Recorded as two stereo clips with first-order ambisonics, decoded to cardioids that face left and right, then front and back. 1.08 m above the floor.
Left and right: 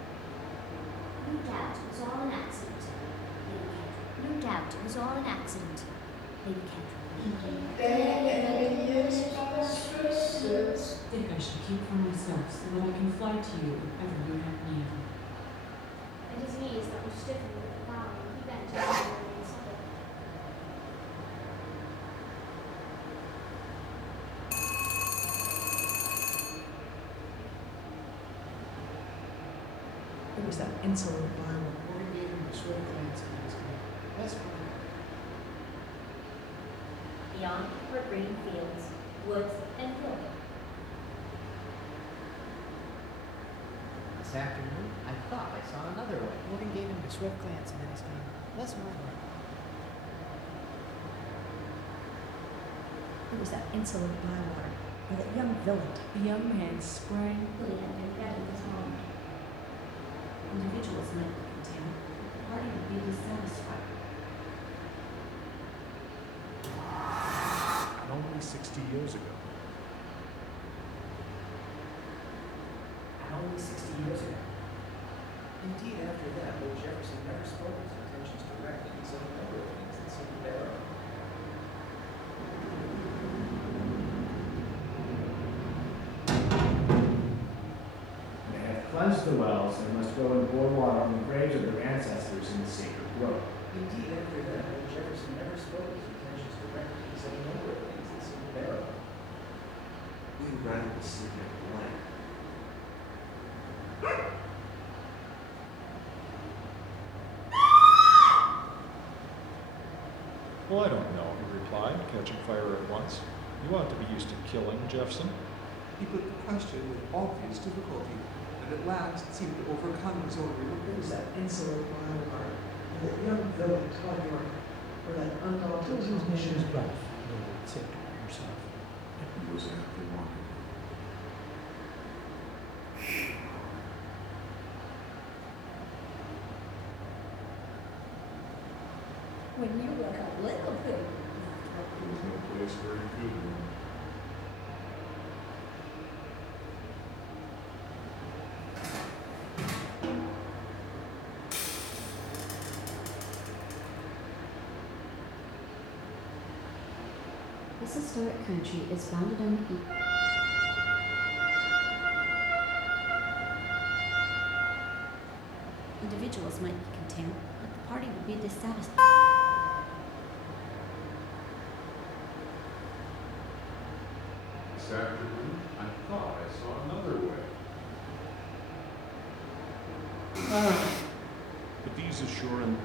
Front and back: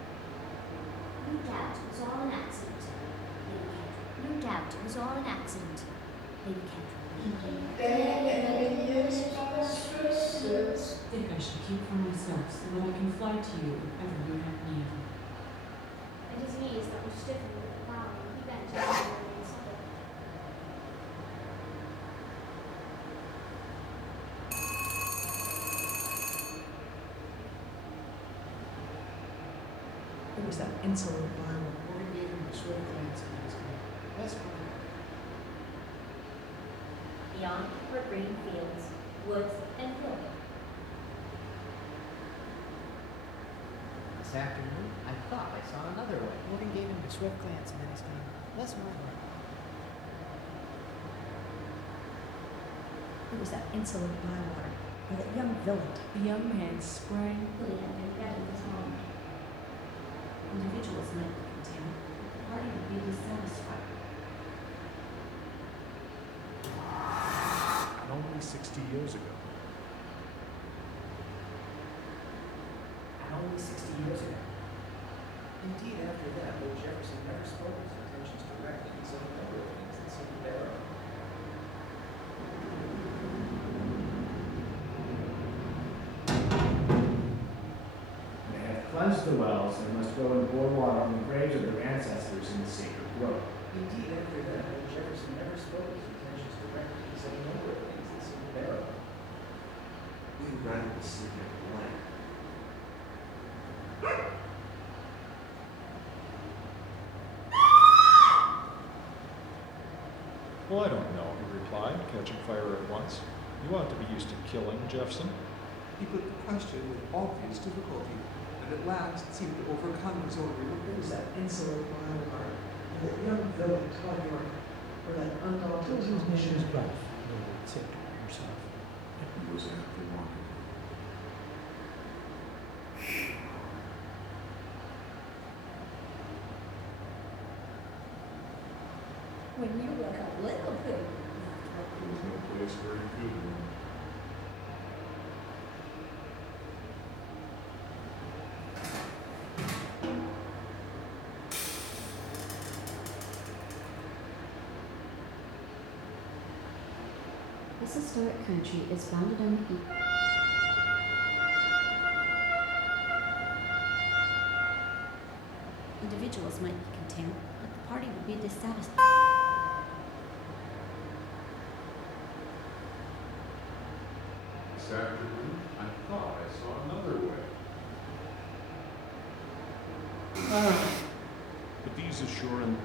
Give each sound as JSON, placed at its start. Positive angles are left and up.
{"t": 1.2, "sound": "a woman speaking", "azimuth_deg": -120, "distance_m": 2.0}
{"t": 4.2, "sound": "a woman speaking", "azimuth_deg": 85, "distance_m": 0.8}
{"t": 7.2, "sound": "singing", "azimuth_deg": 75, "distance_m": 2.0}
{"t": 11.1, "sound": "a woman speaking", "azimuth_deg": 120, "distance_m": 4.0}
{"t": 16.3, "sound": "a woman speaking", "azimuth_deg": 180, "distance_m": 2.5}
{"t": 18.7, "sound": "a zipper", "azimuth_deg": -45, "distance_m": 0.7}
{"t": 24.5, "sound": "a phone ringing", "azimuth_deg": 90, "distance_m": 0.6}
{"t": 30.4, "sound": "a woman speaking", "azimuth_deg": 65, "distance_m": 1.0}
{"t": 31.8, "sound": "a man speaking", "azimuth_deg": -100, "distance_m": 1.3}
{"t": 37.3, "sound": "a woman speaking", "azimuth_deg": 100, "distance_m": 3.0}
{"t": 44.2, "sound": "a man speaking", "azimuth_deg": 0, "distance_m": 0.6}
{"t": 46.5, "sound": "a man speaking", "azimuth_deg": 5, "distance_m": 0.5}
{"t": 53.3, "sound": "a woman speaking", "azimuth_deg": -75, "distance_m": 0.7}
{"t": 56.1, "sound": "a woman speaking", "azimuth_deg": -120, "distance_m": 0.9}
{"t": 57.6, "sound": "a woman speaking", "azimuth_deg": -95, "distance_m": 3.0}
{"t": 60.5, "sound": "a woman speaking", "azimuth_deg": 120, "distance_m": 4.0}
{"t": 66.6, "sound": "a sliding door", "azimuth_deg": -20, "distance_m": 0.6}
{"t": 68.0, "sound": "a man speaking", "azimuth_deg": -130, "distance_m": 0.6}
{"t": 73.2, "sound": "a man speaking", "azimuth_deg": -170, "distance_m": 2.5}
{"t": 75.6, "sound": "a man speaking", "azimuth_deg": 130, "distance_m": 1.5}
{"t": 82.4, "sound": "a sliding door", "azimuth_deg": -115, "distance_m": 1.0}
{"t": 88.5, "sound": "a man speaking", "azimuth_deg": 90, "distance_m": 1.3}
{"t": 93.7, "sound": "a man speaking", "azimuth_deg": 180, "distance_m": 1.4}
{"t": 100.4, "sound": "a man speaking", "azimuth_deg": 110, "distance_m": 1.9}
{"t": 104.0, "sound": "a dog barking", "azimuth_deg": 135, "distance_m": 1.3}
{"t": 107.5, "sound": "a scream", "azimuth_deg": -175, "distance_m": 4.0}
{"t": 110.7, "sound": "a man speaking", "azimuth_deg": -75, "distance_m": 0.7}
{"t": 116.0, "sound": "a woman speaking", "azimuth_deg": -45, "distance_m": 1.1}
{"t": 120.8, "sound": "a woman speaking", "azimuth_deg": 110, "distance_m": 3.0}
{"t": 125.9, "sound": "a man speaking", "azimuth_deg": -170, "distance_m": 0.7}
{"t": 129.3, "sound": "a man speaking", "azimuth_deg": -175, "distance_m": 2.5}
{"t": 132.7, "sound": "a hiss", "azimuth_deg": -85, "distance_m": 1.6}
{"t": 139.6, "sound": "a woman speaking", "azimuth_deg": 110, "distance_m": 1.3}
{"t": 141.9, "sound": "a man speaking", "azimuth_deg": 140, "distance_m": 3.0}
{"t": 148.6, "sound": "footsteps", "azimuth_deg": -150, "distance_m": 3.0}
{"t": 150.0, "sound": "a snare drum", "azimuth_deg": -130, "distance_m": 2.0}
{"t": 151.5, "sound": "frying", "azimuth_deg": 80, "distance_m": 1.3}
{"t": 157.8, "sound": "a woman speaking", "azimuth_deg": 180, "distance_m": 0.6}
{"t": 159.9, "sound": "a trumpet", "azimuth_deg": -135, "distance_m": 1.8}
{"t": 166.0, "sound": "a woman speaking", "azimuth_deg": -10, "distance_m": 0.6}
{"t": 169.0, "sound": "a guitar", "azimuth_deg": 100, "distance_m": 1.8}
{"t": 174.7, "sound": "a man speaking", "azimuth_deg": 40, "distance_m": 1.4}
{"t": 180.3, "sound": "a cough", "azimuth_deg": 170, "distance_m": 1.1}
{"t": 181.8, "sound": "a man speaking", "azimuth_deg": -45, "distance_m": 0.6}